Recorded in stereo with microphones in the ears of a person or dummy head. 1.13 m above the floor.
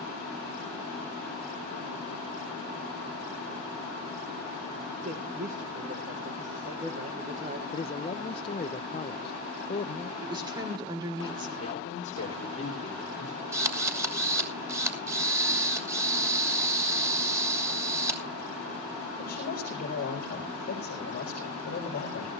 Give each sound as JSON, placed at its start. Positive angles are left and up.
{"t": 5.0, "sound": "a man speaking", "side_deg": -35, "distance_m": 1.1}
{"t": 7.7, "sound": "a man speaking", "side_deg": 35, "distance_m": 0.7}
{"t": 10.2, "sound": "a woman speaking", "side_deg": -20, "distance_m": 2.0}
{"t": 11.6, "sound": "a man speaking", "side_deg": 40, "distance_m": 3.5}
{"t": 13.5, "sound": "a drill", "side_deg": -15, "distance_m": 3.0}
{"t": 19.2, "sound": "a woman speaking", "side_deg": 55, "distance_m": 5.5}